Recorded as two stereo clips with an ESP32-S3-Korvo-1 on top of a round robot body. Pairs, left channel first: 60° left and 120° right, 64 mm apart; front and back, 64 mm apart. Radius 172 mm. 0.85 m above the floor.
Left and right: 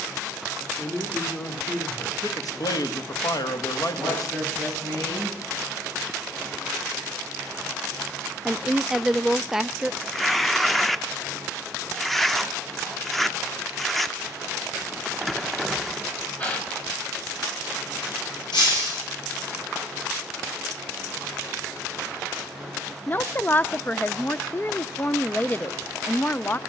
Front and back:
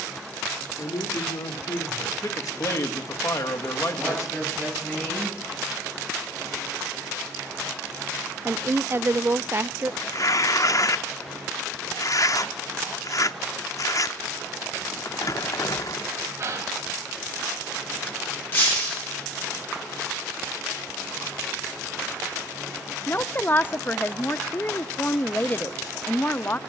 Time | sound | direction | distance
0.8 | a woman speaking | straight ahead | 2.5 m
2.2 | a man speaking | 35° left | 1.9 m
4.0 | a woman speaking | 65° left | 9.5 m
8.4 | a woman speaking | 160° left | 0.5 m
10.0 | tearing paper | 30° right | 0.8 m
16.4 | a gasp | 130° left | 1.6 m
18.5 | breaking glass | 60° left | 9 m
23.1 | a woman speaking | 25° left | 0.7 m